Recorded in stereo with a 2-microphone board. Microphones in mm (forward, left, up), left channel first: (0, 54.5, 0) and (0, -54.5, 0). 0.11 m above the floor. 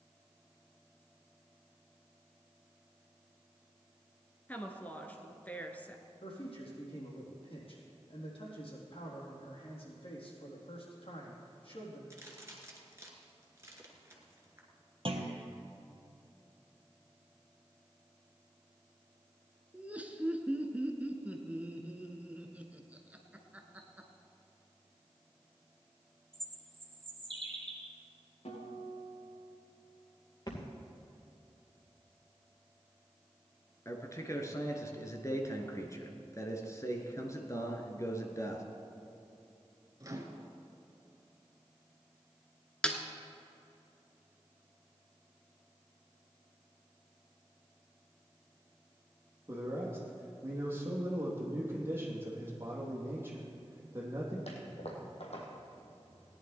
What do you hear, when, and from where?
4.5 s a woman speaking: 15° left (ahead or behind), 1.2 m
6.2 s a man speaking: 60° left (ahead or behind), 3.5 m
12.1 s a crack: 25° right (ahead or behind), 2 m
15.1 s a clunk: 55° right (ahead or behind), 1.4 m
19.7 s laughter: 15° right (ahead or behind), 1.1 m
26.3 s a bird: 50° right (ahead or behind), 1.8 m
28.4 s a guitar: 85° left, 5 m
30.5 s a thud: 40° left (ahead or behind), 2.5 m
33.9 s a man speaking: 30° left (ahead or behind), 1.5 m
40.0 s a microwave: 35° right (ahead or behind), 1.2 m
42.8 s a snare drum: 10° left (ahead or behind), 1.0 m
49.5 s a man speaking: 25° right (ahead or behind), 3.5 m
54.5 s a toilet flushing: 75° left (ahead or behind), 2.5 m